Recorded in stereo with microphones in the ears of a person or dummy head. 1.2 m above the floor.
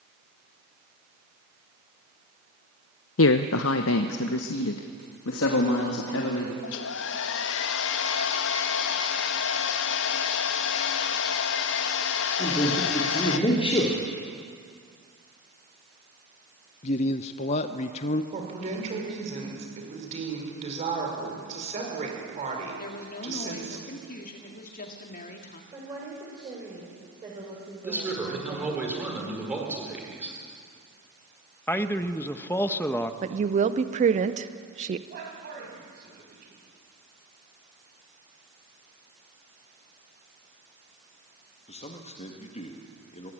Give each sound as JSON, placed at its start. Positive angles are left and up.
{"t": 3.2, "sound": "a man speaking", "side_deg": 65, "distance_m": 0.7}
{"t": 6.6, "sound": "a hair dryer", "side_deg": 80, "distance_m": 1.0}
{"t": 12.4, "sound": "a man speaking", "side_deg": 30, "distance_m": 2.5}
{"t": 16.8, "sound": "a man speaking", "side_deg": 35, "distance_m": 0.6}
{"t": 18.3, "sound": "a woman speaking", "side_deg": -40, "distance_m": 5.0}
{"t": 22.8, "sound": "a woman speaking", "side_deg": 50, "distance_m": 2.5}
{"t": 25.7, "sound": "a woman speaking", "side_deg": -20, "distance_m": 4.5}
{"t": 27.8, "sound": "a man speaking", "side_deg": -15, "distance_m": 5.0}
{"t": 31.7, "sound": "a man speaking", "side_deg": 5, "distance_m": 1.0}
{"t": 33.2, "sound": "a woman speaking", "side_deg": -30, "distance_m": 0.7}
{"t": 35.1, "sound": "a man speaking", "side_deg": -55, "distance_m": 7.0}
{"t": 41.7, "sound": "a man speaking", "side_deg": 40, "distance_m": 2.0}